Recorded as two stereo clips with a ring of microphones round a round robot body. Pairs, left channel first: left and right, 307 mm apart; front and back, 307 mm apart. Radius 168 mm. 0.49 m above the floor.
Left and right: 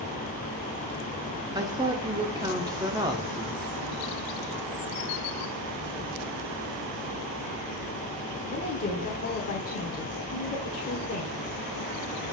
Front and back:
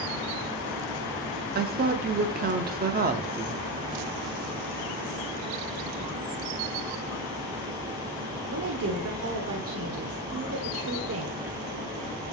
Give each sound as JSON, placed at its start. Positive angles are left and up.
{"t": 1.6, "sound": "a woman speaking", "azimuth_deg": -155, "distance_m": 0.8}
{"t": 8.5, "sound": "a woman speaking", "azimuth_deg": 150, "distance_m": 1.4}